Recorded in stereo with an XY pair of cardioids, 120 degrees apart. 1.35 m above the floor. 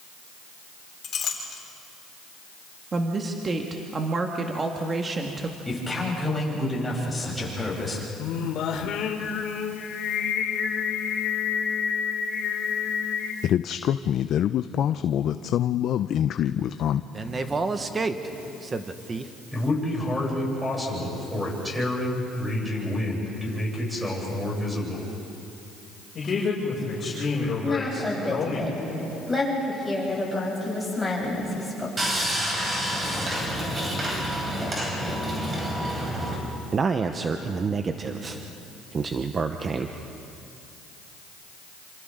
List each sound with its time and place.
1.0 s a clink: 50° left, 5.5 m
2.9 s a woman speaking: 30° right, 1.7 m
5.7 s a man speaking: 10° left, 8.5 m
8.2 s singing: 65° left, 2 m
13.4 s a man speaking: 60° left, 0.5 m
17.1 s a man speaking: 25° right, 1.5 m
19.5 s a man speaking: 5° right, 8 m
26.1 s a man speaking: 40° left, 6.5 m
27.6 s a woman speaking: 10° left, 9.5 m
32.0 s sawing: 25° right, 6 m
36.7 s a man speaking: 35° right, 0.9 m